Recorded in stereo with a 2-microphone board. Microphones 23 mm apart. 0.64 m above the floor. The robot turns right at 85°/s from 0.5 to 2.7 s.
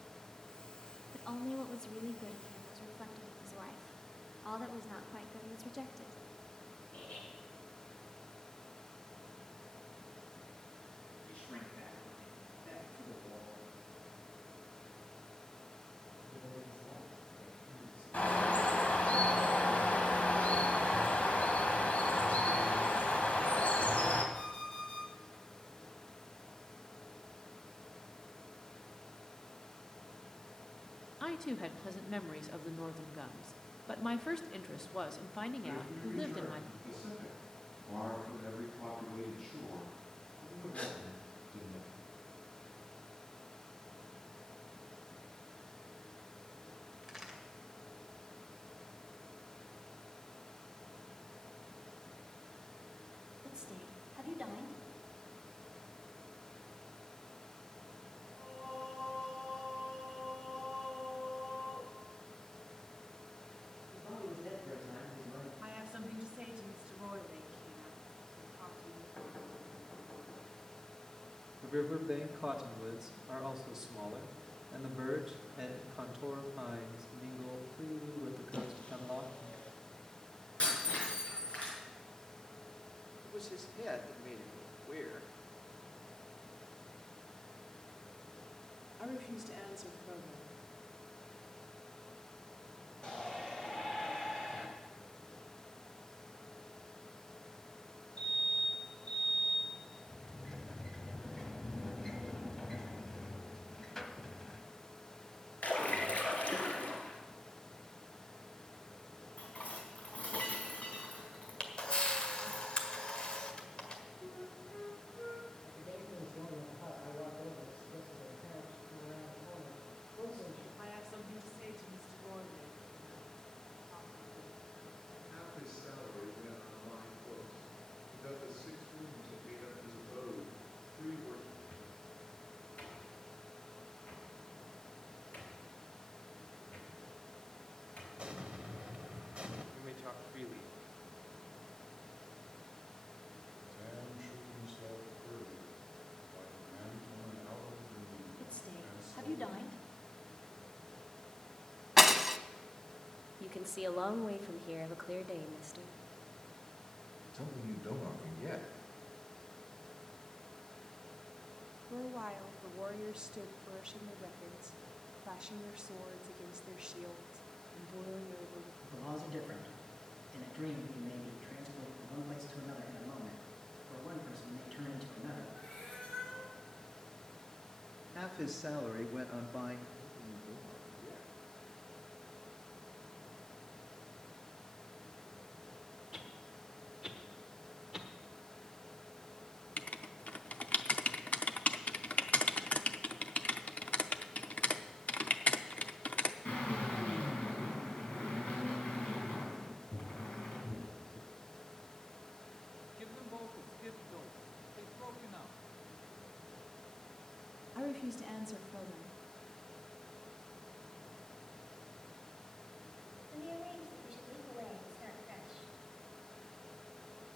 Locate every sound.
1.1 s a woman speaking: 35° left, 0.8 m; by 6.2 s 170° left, 0.8 m
6.9 s laughter: 70° left (ahead or behind), 3.5 m
11.2 s a man speaking: 65° left (ahead or behind), 7.5 m
16.2 s a man speaking: 75° left (ahead or behind), 4 m
18.1 s a bird: 90° left, 1.8 m
24.3 s an alarm clock: 50° left (ahead or behind), 6.5 m
31.2 s a woman speaking: 20° left (ahead or behind), 0.7 m
35.6 s a man speaking: 10° left (ahead or behind), 4.5 m
40.7 s a gasp: 60° left (ahead or behind), 1.8 m
47.0 s a crack: 5° right (ahead or behind), 2 m
53.4 s a woman speaking: 35° right (ahead or behind), 1.7 m
58.3 s singing: 15° left (ahead or behind), 3.5 m
63.9 s a man speaking: 40° left (ahead or behind), 4 m
65.6 s a woman speaking: 45° right (ahead or behind), 1.3 m
69.2 s knocking: 40° left (ahead or behind), 3 m
71.6 s a man speaking: 15° right (ahead or behind), 1.4 m
78.5 s a squeak: 50° left (ahead or behind), 1.5 m
80.6 s breaking glass: 50° left (ahead or behind), 5.5 m
83.2 s a man speaking: 15° left (ahead or behind), 1.3 m
89.0 s a woman speaking: centre (ahead or behind), 1.3 m
93.0 s a shout: 30° left (ahead or behind), 3.5 m
98.2 s a fire alarm: 55° left (ahead or behind), 7 m
100.1 s a sliding door: 15° left (ahead or behind), 1.0 m
105.6 s a splash: 80° left, 2.5 m
109.4 s dishes clattering: 80° left, 3.5 m
111.6 s a camera shutter: 40° left (ahead or behind), 1.5 m
114.2 s a flute: 40° left (ahead or behind), 4 m
115.6 s a man speaking: 55° left (ahead or behind), 2.5 m
120.8 s a woman speaking: 5° right (ahead or behind), 2 m
125.3 s a man speaking: 20° left (ahead or behind), 6 m
131.6 s a cupboard door: 75° left (ahead or behind), 3.5 m
138.2 s an explosion: 55° right (ahead or behind), 1.4 m
139.7 s a man speaking: 45° right (ahead or behind), 0.8 m
143.7 s a man speaking: 20° right (ahead or behind), 3 m
148.4 s a woman speaking: 60° left (ahead or behind), 1.1 m
152.0 s breaking glass: 10° right (ahead or behind), 0.6 m
153.4 s a woman speaking: 10° right (ahead or behind), 0.5 m
157.3 s a man speaking: 25° left (ahead or behind), 1.6 m
161.9 s a woman speaking: 30° right (ahead or behind), 0.6 m
168.8 s a man speaking: 10° left (ahead or behind), 4.5 m
175.5 s a cat meowing: 45° left (ahead or behind), 5.5 m
178.2 s a man speaking: centre (ahead or behind), 0.8 m
180.0 s a man speaking: 35° left (ahead or behind), 1.3 m
186.1 s a whoosh: 20° right (ahead or behind), 1.2 m
189.8 s writing: 75° left (ahead or behind), 0.5 m
196.4 s a drill: 80° left, 4.5 m
203.0 s a man speaking: 25° left (ahead or behind), 0.9 m
207.8 s a woman speaking: 10° right (ahead or behind), 0.8 m
213.3 s a woman speaking: 20° right (ahead or behind), 3 m